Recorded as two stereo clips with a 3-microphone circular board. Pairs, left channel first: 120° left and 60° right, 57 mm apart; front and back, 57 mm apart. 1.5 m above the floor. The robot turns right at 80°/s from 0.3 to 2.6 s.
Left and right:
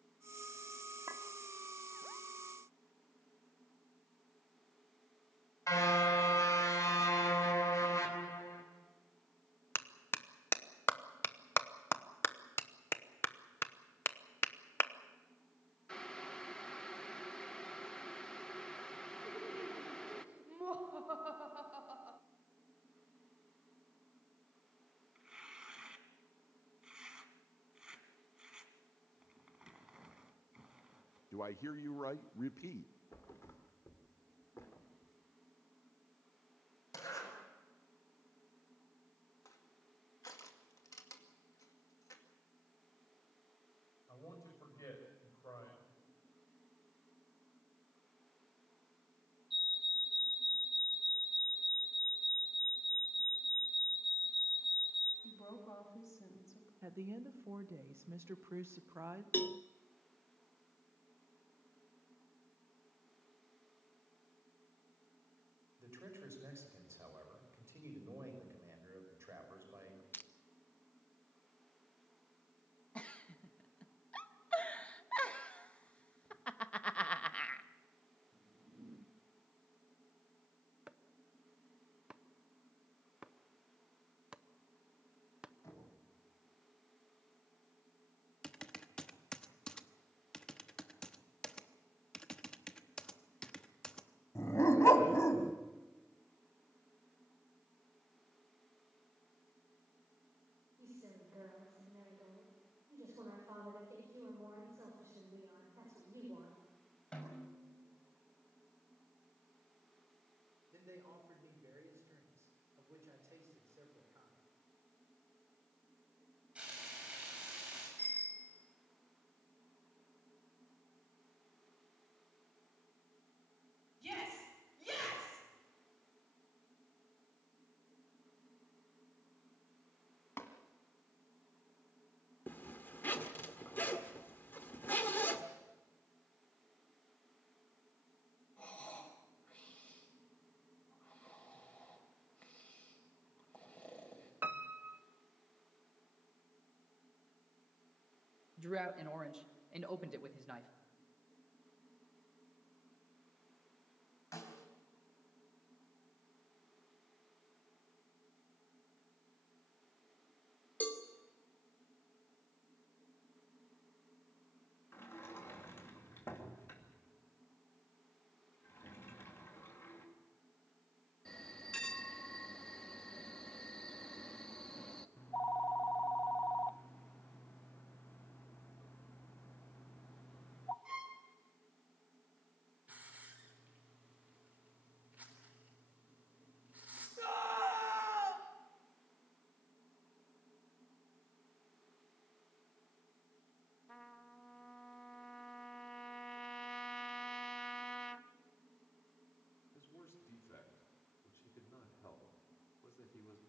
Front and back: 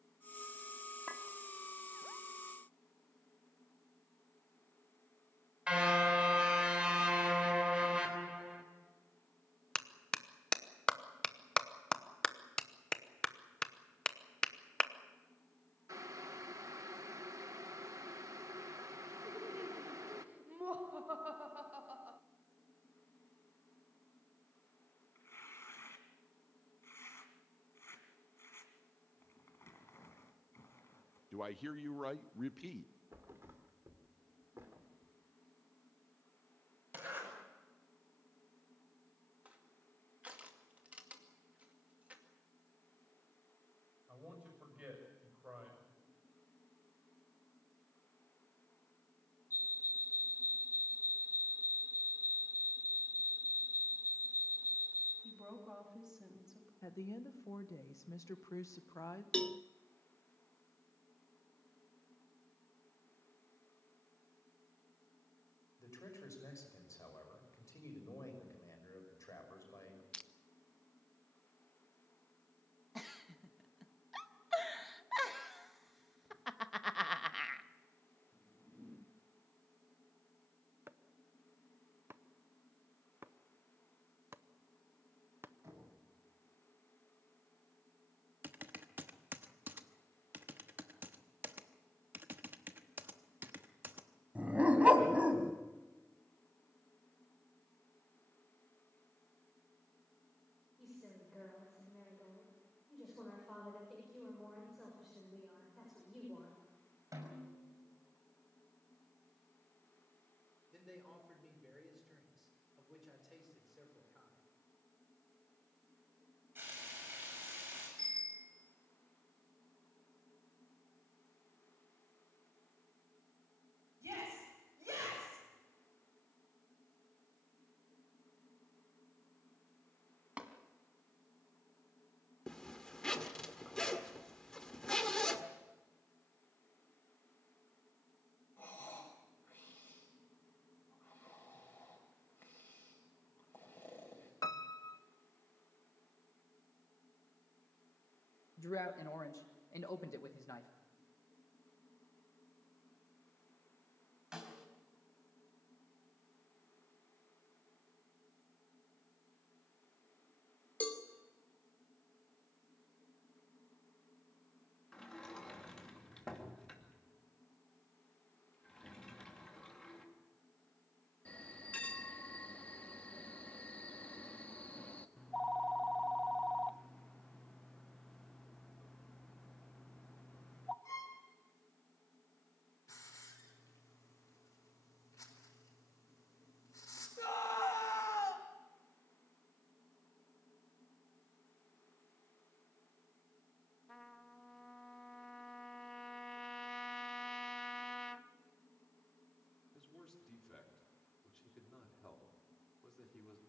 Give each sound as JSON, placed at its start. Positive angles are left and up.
{"t": 1.1, "sound": "a clink", "azimuth_deg": -85, "distance_m": 1.9}
{"t": 5.7, "sound": "a car horn", "azimuth_deg": 110, "distance_m": 3.0}
{"t": 9.8, "sound": "a clap", "azimuth_deg": 75, "distance_m": 0.9}
{"t": 15.9, "sound": "boiling", "azimuth_deg": -165, "distance_m": 1.2}
{"t": 19.2, "sound": "laughter", "azimuth_deg": -120, "distance_m": 1.2}
{"t": 25.1, "sound": "tearing paper", "azimuth_deg": 10, "distance_m": 2.0}
{"t": 31.3, "sound": "a man speaking", "azimuth_deg": 90, "distance_m": 0.5}
{"t": 33.1, "sound": "a thud", "azimuth_deg": 145, "distance_m": 2.0}
{"t": 36.9, "sound": "a zipper", "azimuth_deg": 130, "distance_m": 6.0}
{"t": 39.5, "sound": "crushing", "azimuth_deg": 115, "distance_m": 2.0}
{"t": 44.1, "sound": "a man speaking", "azimuth_deg": 115, "distance_m": 6.5}
{"t": 49.5, "sound": "a fire alarm", "azimuth_deg": -145, "distance_m": 4.0}
{"t": 55.2, "sound": "a woman speaking", "azimuth_deg": 100, "distance_m": 3.5}
{"t": 56.8, "sound": "a woman speaking", "azimuth_deg": -20, "distance_m": 1.6}
{"t": 59.3, "sound": "a cowbell", "azimuth_deg": 70, "distance_m": 0.6}
{"t": 65.8, "sound": "a man speaking", "azimuth_deg": -25, "distance_m": 5.5}
{"t": 70.1, "sound": "crushing", "azimuth_deg": 70, "distance_m": 0.7}
{"t": 73.0, "sound": "a giggle", "azimuth_deg": 95, "distance_m": 0.8}
{"t": 78.3, "sound": "a whoosh", "azimuth_deg": -100, "distance_m": 1.1}
{"t": 80.9, "sound": "chopping", "azimuth_deg": -135, "distance_m": 0.7}
{"t": 85.6, "sound": "knocking", "azimuth_deg": 150, "distance_m": 8.5}
{"t": 88.4, "sound": "typing on a keyboard", "azimuth_deg": -175, "distance_m": 1.0}
{"t": 94.3, "sound": "a dog barking", "azimuth_deg": 120, "distance_m": 2.5}
{"t": 100.8, "sound": "a woman speaking", "azimuth_deg": -90, "distance_m": 7.0}
{"t": 107.1, "sound": "a snare drum", "azimuth_deg": -170, "distance_m": 5.5}
{"t": 110.7, "sound": "a man speaking", "azimuth_deg": -95, "distance_m": 6.5}
{"t": 116.5, "sound": "frying", "azimuth_deg": -130, "distance_m": 9.0}
{"t": 118.0, "sound": "a bicycle bell", "azimuth_deg": 175, "distance_m": 3.5}
{"t": 124.0, "sound": "a shout", "azimuth_deg": -150, "distance_m": 9.5}
{"t": 130.4, "sound": "tapping", "azimuth_deg": 120, "distance_m": 1.9}
{"t": 132.5, "sound": "a zipper", "azimuth_deg": 75, "distance_m": 1.7}
{"t": 138.6, "sound": "breathing", "azimuth_deg": 55, "distance_m": 6.5}
{"t": 144.4, "sound": "a piano", "azimuth_deg": -5, "distance_m": 0.8}
{"t": 148.6, "sound": "a man speaking", "azimuth_deg": 15, "distance_m": 1.5}
{"t": 154.3, "sound": "a snare drum", "azimuth_deg": 105, "distance_m": 4.0}
{"t": 160.8, "sound": "a cowbell", "azimuth_deg": 60, "distance_m": 2.5}
{"t": 164.9, "sound": "a sliding door", "azimuth_deg": 75, "distance_m": 2.5}
{"t": 171.2, "sound": "a bell", "azimuth_deg": 50, "distance_m": 1.1}
{"t": 175.2, "sound": "a phone ringing", "azimuth_deg": 75, "distance_m": 0.7}
{"t": 180.8, "sound": "a violin", "azimuth_deg": 15, "distance_m": 4.0}
{"t": 182.9, "sound": "a hiss", "azimuth_deg": 0, "distance_m": 4.5}
{"t": 187.2, "sound": "a scream", "azimuth_deg": -25, "distance_m": 3.0}
{"t": 193.9, "sound": "a trumpet", "azimuth_deg": 60, "distance_m": 1.0}
{"t": 199.7, "sound": "a man speaking", "azimuth_deg": 80, "distance_m": 4.5}